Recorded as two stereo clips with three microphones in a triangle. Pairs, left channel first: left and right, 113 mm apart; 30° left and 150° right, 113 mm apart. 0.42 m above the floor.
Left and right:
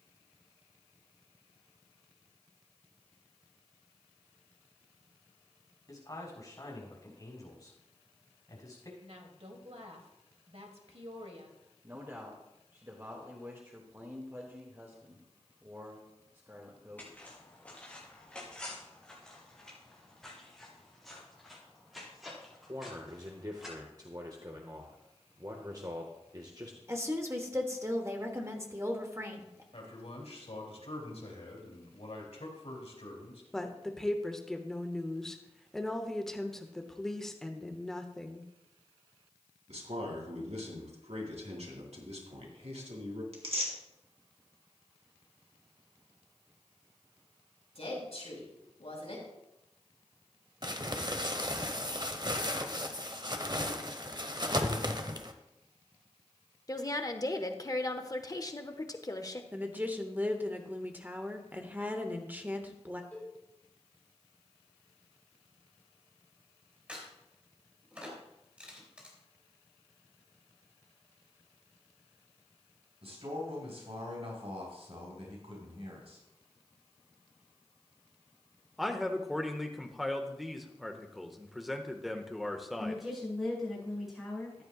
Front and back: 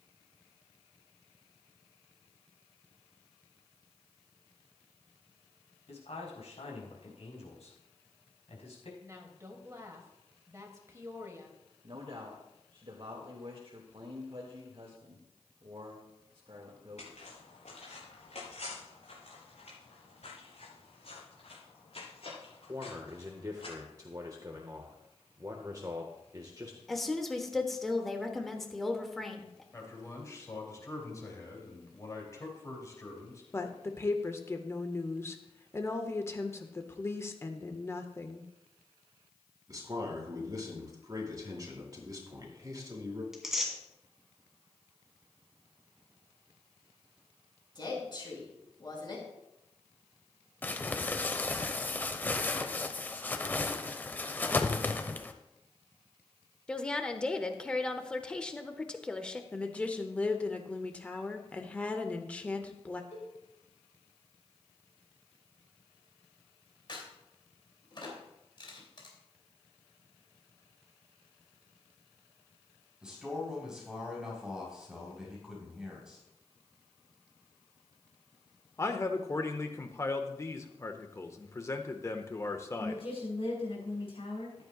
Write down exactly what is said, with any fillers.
His eyes were shining like an angel's, and his pic- Now, don't laugh. That's Peoria. No doubt. She devoutly wished her plain, pudgy husband wore a scarlet coat. Former is indifferent to what is going on. One result is just... As soon as we stood still, they recommenced the old refrain. After lunch, saw disturbance ahead, and what I took for disturbance... But the papers give no news, and all the attempts of the police end in nothing. The squire, who had listened with great attention up to this point, hastily ripped... Dead tree, wasn't it? Josiana and David carried on a flirtation of a particular ship. The magician lived in a gloomy tower and had an enchanted black... The storeroom is far enough off so that he couldn't hear us. I have accordingly compiled these articles and presented them to our side. The magician lived in a gloomy tower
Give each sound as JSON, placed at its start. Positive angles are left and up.
{"t": 5.9, "sound": "a man speaking", "azimuth_deg": 35, "distance_m": 4.0}
{"t": 9.0, "sound": "a woman speaking", "azimuth_deg": -90, "distance_m": 1.8}
{"t": 11.8, "sound": "a man speaking", "azimuth_deg": -155, "distance_m": 1.4}
{"t": 17.0, "sound": "footsteps", "azimuth_deg": 15, "distance_m": 4.5}
{"t": 22.7, "sound": "a man speaking", "azimuth_deg": -115, "distance_m": 1.0}
{"t": 26.9, "sound": "a woman speaking", "azimuth_deg": -55, "distance_m": 1.3}
{"t": 29.7, "sound": "a man speaking", "azimuth_deg": 90, "distance_m": 3.0}
{"t": 33.5, "sound": "a woman speaking", "azimuth_deg": 10, "distance_m": 0.9}
{"t": 39.7, "sound": "a man speaking", "azimuth_deg": -95, "distance_m": 3.0}
{"t": 43.3, "sound": "tearing paper", "azimuth_deg": -65, "distance_m": 2.0}
{"t": 47.8, "sound": "a woman speaking", "azimuth_deg": 75, "distance_m": 4.0}
{"t": 50.6, "sound": "crumpling", "azimuth_deg": -45, "distance_m": 0.8}
{"t": 56.7, "sound": "a woman speaking", "azimuth_deg": 105, "distance_m": 0.8}
{"t": 59.5, "sound": "a woman speaking", "azimuth_deg": -35, "distance_m": 1.0}
{"t": 63.1, "sound": "a cowbell", "azimuth_deg": 15, "distance_m": 3.5}
{"t": 66.9, "sound": "a crack", "azimuth_deg": -10, "distance_m": 3.0}
{"t": 73.0, "sound": "a man speaking", "azimuth_deg": -65, "distance_m": 4.0}
{"t": 78.8, "sound": "a man speaking", "azimuth_deg": 0, "distance_m": 0.9}
{"t": 82.8, "sound": "a woman speaking", "azimuth_deg": 0, "distance_m": 6.0}